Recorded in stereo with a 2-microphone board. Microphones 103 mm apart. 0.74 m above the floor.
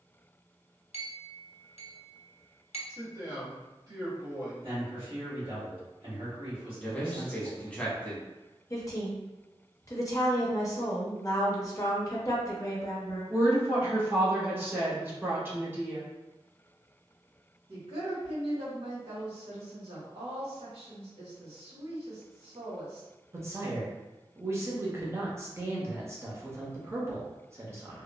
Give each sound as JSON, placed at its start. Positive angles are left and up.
{"t": 0.9, "sound": "a clink", "side_deg": 75, "distance_m": 0.5}
{"t": 2.9, "sound": "a man speaking", "side_deg": -40, "distance_m": 1.7}
{"t": 4.6, "sound": "a man speaking", "side_deg": -55, "distance_m": 1.5}
{"t": 6.8, "sound": "a man speaking", "side_deg": 10, "distance_m": 0.9}
{"t": 8.7, "sound": "a woman speaking", "side_deg": 30, "distance_m": 0.8}
{"t": 13.3, "sound": "a woman speaking", "side_deg": -20, "distance_m": 0.9}
{"t": 17.7, "sound": "a woman speaking", "side_deg": -75, "distance_m": 1.6}
{"t": 23.3, "sound": "a man speaking", "side_deg": -25, "distance_m": 0.5}